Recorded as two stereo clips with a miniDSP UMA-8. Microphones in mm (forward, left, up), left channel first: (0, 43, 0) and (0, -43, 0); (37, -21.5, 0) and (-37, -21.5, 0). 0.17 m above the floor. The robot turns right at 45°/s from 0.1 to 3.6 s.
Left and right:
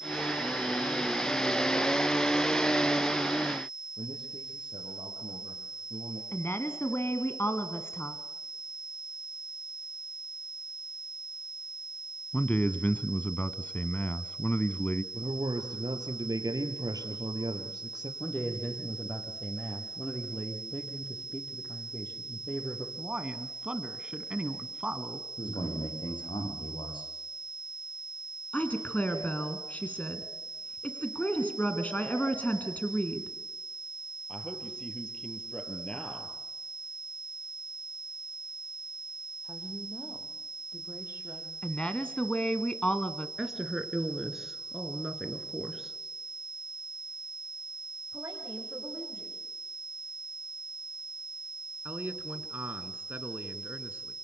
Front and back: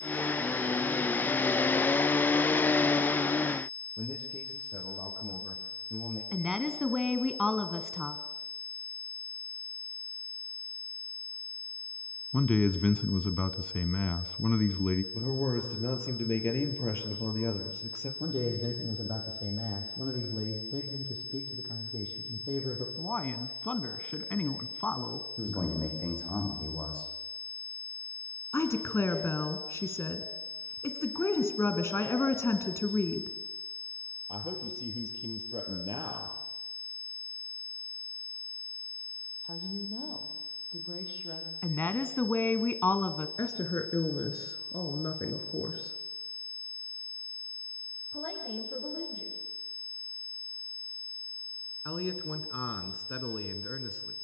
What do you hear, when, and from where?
4.0 s a man speaking: 65° right, 5.5 m
6.3 s a woman speaking: 100° left, 1.4 m
12.3 s a man speaking: 50° left, 1.0 m
15.1 s a man speaking: 50° right, 3.5 m
18.2 s a man speaking: 155° left, 4.5 m
23.0 s a man speaking: 25° right, 1.3 m
25.4 s a man speaking: 75° left, 8 m
28.5 s a woman speaking: 25° left, 2 m
34.3 s a man speaking: 170° left, 4 m
39.4 s a woman speaking: 25° right, 5 m
41.6 s a woman speaking: 25° left, 1.2 m
43.4 s a woman speaking: straight ahead, 2.5 m
48.1 s a woman speaking: 25° right, 9.5 m
51.9 s a man speaking: 30° right, 2.5 m